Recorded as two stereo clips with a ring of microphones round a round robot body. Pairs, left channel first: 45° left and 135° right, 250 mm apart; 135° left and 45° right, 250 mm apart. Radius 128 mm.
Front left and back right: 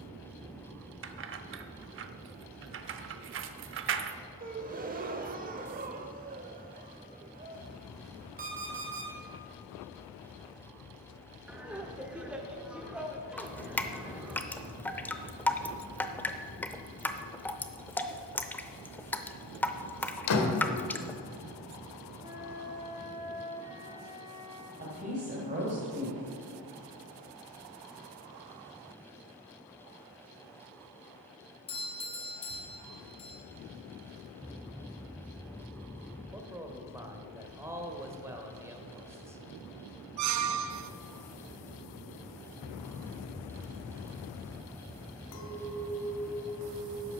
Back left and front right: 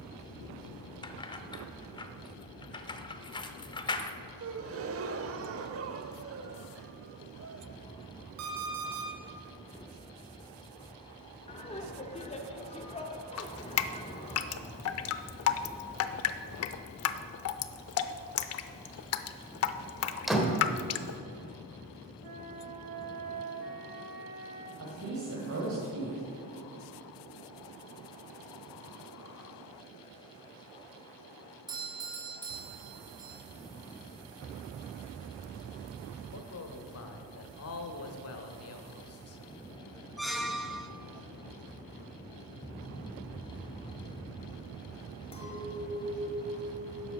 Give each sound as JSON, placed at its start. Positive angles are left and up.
{"t": 1.0, "sound": "keys jangling", "azimuth_deg": -155, "distance_m": 0.7}
{"t": 4.4, "sound": "a gasp", "azimuth_deg": -80, "distance_m": 0.8}
{"t": 8.4, "sound": "an alarm clock", "azimuth_deg": -75, "distance_m": 2.5}
{"t": 11.5, "sound": "laughter", "azimuth_deg": 145, "distance_m": 0.9}
{"t": 13.4, "sound": "dripping", "azimuth_deg": 125, "distance_m": 0.6}
{"t": 20.3, "sound": "a door slam", "azimuth_deg": 45, "distance_m": 1.4}
{"t": 22.2, "sound": "a flute", "azimuth_deg": -60, "distance_m": 1.4}
{"t": 24.8, "sound": "a woman speaking", "azimuth_deg": -75, "distance_m": 2.5}
{"t": 31.7, "sound": "a doorbell", "azimuth_deg": 10, "distance_m": 1.8}
{"t": 36.3, "sound": "a man speaking", "azimuth_deg": 145, "distance_m": 1.4}
{"t": 40.2, "sound": "a squeak", "azimuth_deg": -135, "distance_m": 0.5}
{"t": 45.3, "sound": "a clink", "azimuth_deg": 65, "distance_m": 1.6}